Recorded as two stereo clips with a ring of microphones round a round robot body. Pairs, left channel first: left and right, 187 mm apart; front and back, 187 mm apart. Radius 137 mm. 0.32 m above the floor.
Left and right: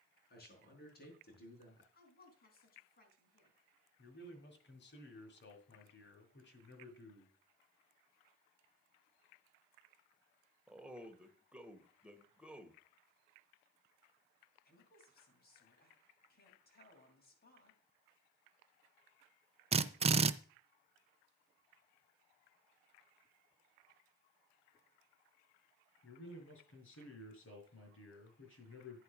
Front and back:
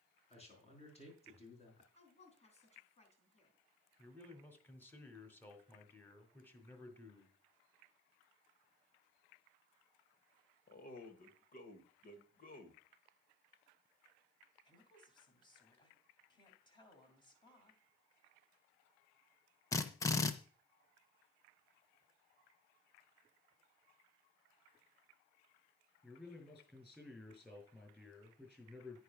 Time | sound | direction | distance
0.3 | a man speaking | 55° left | 5 m
1.9 | a woman speaking | 55° left | 4 m
4.0 | a man speaking | 80° left | 2.5 m
10.7 | a man speaking | 5° right | 1.5 m
14.7 | a woman speaking | 65° left | 3 m
19.7 | a drill | 65° right | 0.5 m
26.0 | a man speaking | 85° left | 5.5 m